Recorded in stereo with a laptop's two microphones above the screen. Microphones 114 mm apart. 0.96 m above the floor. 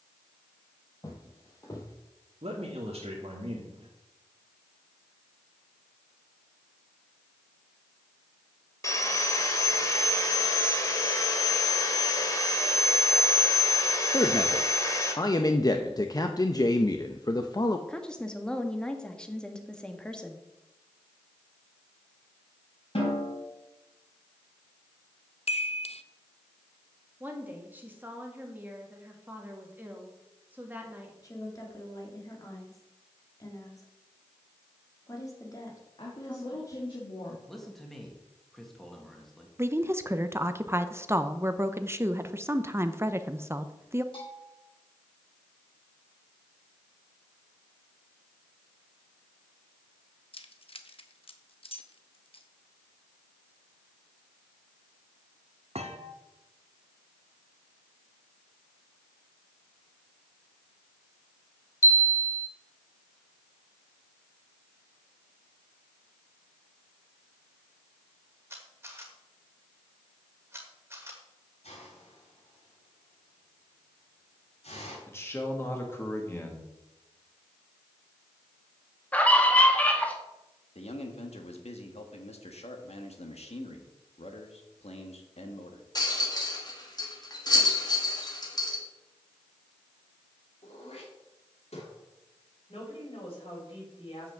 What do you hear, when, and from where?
1.0 s footsteps: 30° left (ahead or behind), 1.9 m
2.4 s a man speaking: 70° right (ahead or behind), 1.4 m
8.8 s sawing: 30° left (ahead or behind), 1.6 m
14.1 s a man speaking: 35° left (ahead or behind), 0.6 m
17.9 s a woman speaking: 10° left (ahead or behind), 1.3 m
22.9 s a snare drum: 60° left (ahead or behind), 4.5 m
25.5 s a chime: 70° left (ahead or behind), 0.5 m
27.2 s a woman speaking: 15° right (ahead or behind), 2.0 m
31.2 s a woman speaking: 30° left (ahead or behind), 2.5 m
36.0 s a woman speaking: 50° left (ahead or behind), 2 m
37.5 s a man speaking: 5° left (ahead or behind), 1.4 m
39.6 s a woman speaking: 25° right (ahead or behind), 0.6 m
44.1 s a bell: 55° left (ahead or behind), 5.5 m
50.3 s keys jangling: 60° left (ahead or behind), 0.9 m
55.8 s a thud: 75° right (ahead or behind), 0.9 m
61.8 s a chime: 25° left (ahead or behind), 0.5 m
68.5 s a camera shutter: 25° right (ahead or behind), 1.4 m
71.6 s a hiss: 80° left, 4 m
75.1 s a man speaking: 25° left (ahead or behind), 1.2 m
79.1 s a scream: 15° left (ahead or behind), 1.3 m
80.8 s a man speaking: 75° left (ahead or behind), 1.4 m
86.0 s a rattle: 40° left (ahead or behind), 1.4 m
90.6 s throat clearing: 75° left (ahead or behind), 3 m
92.7 s a woman speaking: 55° left (ahead or behind), 5.5 m